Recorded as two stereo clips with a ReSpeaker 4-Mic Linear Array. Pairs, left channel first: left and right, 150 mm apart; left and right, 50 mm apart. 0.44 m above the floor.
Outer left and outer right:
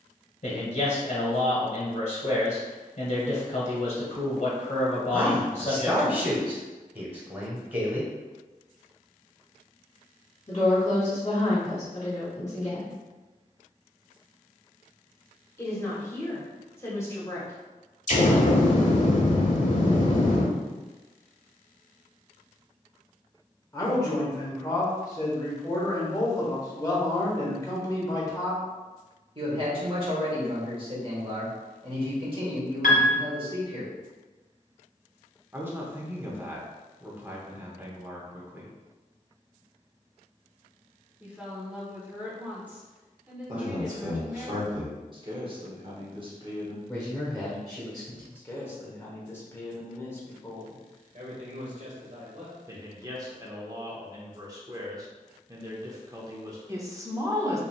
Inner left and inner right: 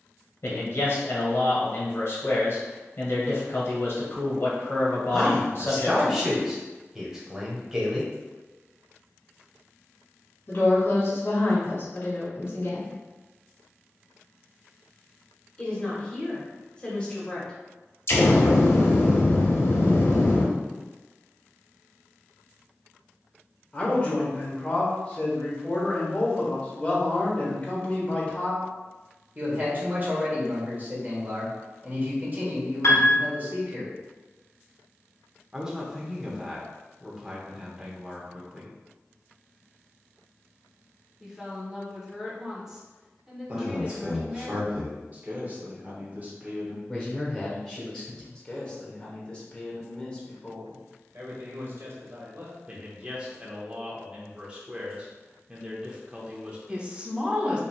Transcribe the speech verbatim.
They had guessed at a law of inverse squares, and their difficulty was to prove what curve a body Ah, subject star to... shoot!" he exclaimed gaily. The door closes behind us, but it opens again. "It is not here," said Mister Brett. "I will join Pencroft," said the reporter, "and both of us, well armed and accompanied by Top." "You have had too much already, drunkard," said Danglars, "and if you continue, you will be compelled to sleep here." "I was not thinking of that," replied Madame Danglars quickly. He fell in love with her at once, and entreated her to marry sharply. Scarcely, honey, disappeared in... Raising her head, she looks continually. Scarcely, honey, disappeared in the mist before. Everything was just as I left. They had guessed at a law of inverse squares, and their difficulty was... His smallest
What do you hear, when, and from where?
0.4 s a man speaking: 50° left (ahead or behind), 1.8 m
5.1 s a man speaking: 10° right (ahead or behind), 1.6 m
10.5 s a woman speaking: 45° left (ahead or behind), 1.8 m
15.6 s a woman speaking: 20° left (ahead or behind), 1.3 m
18.1 s an explosion: 55° left (ahead or behind), 1.0 m
23.7 s a man speaking: 25° left (ahead or behind), 1.3 m
29.4 s a man speaking: 35° right (ahead or behind), 1.5 m
32.8 s a piano: 70° left (ahead or behind), 1.0 m
35.5 s a man speaking: 15° right (ahead or behind), 0.9 m
41.2 s a woman speaking: 10° right (ahead or behind), 1.2 m
43.5 s a man speaking: 25° right (ahead or behind), 1.5 m
45.1 s a man speaking: 35° right (ahead or behind), 1.2 m
46.9 s a man speaking: centre (ahead or behind), 1.1 m
48.4 s a man speaking: 15° left (ahead or behind), 1.2 m
51.1 s a man speaking: 60° right (ahead or behind), 1.4 m
52.7 s a man speaking: 25° right (ahead or behind), 0.7 m
56.7 s a woman speaking: 20° right (ahead or behind), 0.8 m